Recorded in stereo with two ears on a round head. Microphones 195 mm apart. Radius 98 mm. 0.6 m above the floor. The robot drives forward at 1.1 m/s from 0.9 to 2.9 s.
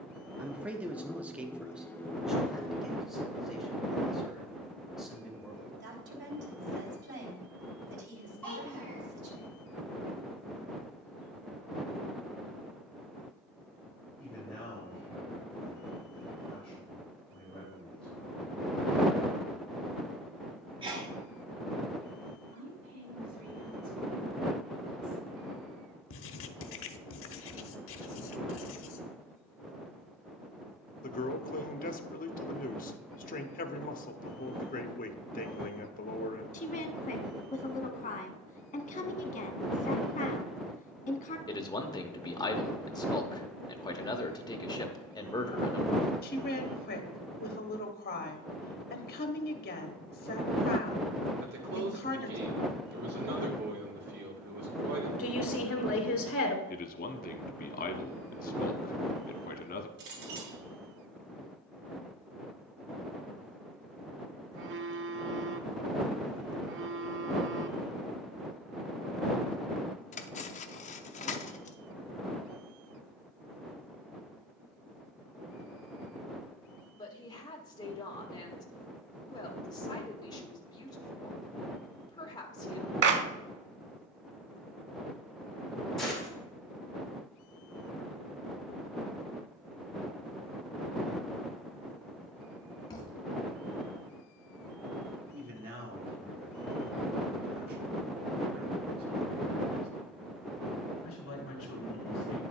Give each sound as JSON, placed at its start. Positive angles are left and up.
{"t": 0.4, "sound": "a man speaking", "side_deg": -5, "distance_m": 0.6}
{"t": 5.8, "sound": "a woman speaking", "side_deg": -50, "distance_m": 3.5}
{"t": 8.4, "sound": "a child speaking", "side_deg": 10, "distance_m": 3.5}
{"t": 14.2, "sound": "a man speaking", "side_deg": 5, "distance_m": 3.0}
{"t": 20.8, "sound": "a sneeze", "side_deg": -25, "distance_m": 1.3}
{"t": 22.5, "sound": "a woman speaking", "side_deg": -70, "distance_m": 3.5}
{"t": 26.1, "sound": "writing", "side_deg": 65, "distance_m": 0.7}
{"t": 31.0, "sound": "a man speaking", "side_deg": 40, "distance_m": 0.8}
{"t": 36.5, "sound": "a woman speaking", "side_deg": 35, "distance_m": 0.9}
{"t": 41.5, "sound": "a man speaking", "side_deg": 20, "distance_m": 0.8}
{"t": 46.2, "sound": "a woman speaking", "side_deg": 45, "distance_m": 1.1}
{"t": 51.4, "sound": "a man speaking", "side_deg": -50, "distance_m": 2.0}
{"t": 55.2, "sound": "a woman speaking", "side_deg": 65, "distance_m": 2.5}
{"t": 56.7, "sound": "a man speaking", "side_deg": 40, "distance_m": 0.8}
{"t": 60.0, "sound": "a clink", "side_deg": -55, "distance_m": 4.0}
{"t": 64.5, "sound": "a phone buzzing", "side_deg": -55, "distance_m": 0.6}
{"t": 70.1, "sound": "cutlery clinking", "side_deg": 35, "distance_m": 0.6}
{"t": 77.0, "sound": "a woman speaking", "side_deg": 20, "distance_m": 1.4}
{"t": 83.0, "sound": "a clap", "side_deg": -50, "distance_m": 1.1}
{"t": 86.0, "sound": "a gunshot", "side_deg": 0, "distance_m": 2.5}
{"t": 92.9, "sound": "a thud", "side_deg": 20, "distance_m": 1.3}
{"t": 95.3, "sound": "a man speaking", "side_deg": -45, "distance_m": 1.6}
{"t": 101.0, "sound": "a man speaking", "side_deg": 65, "distance_m": 2.5}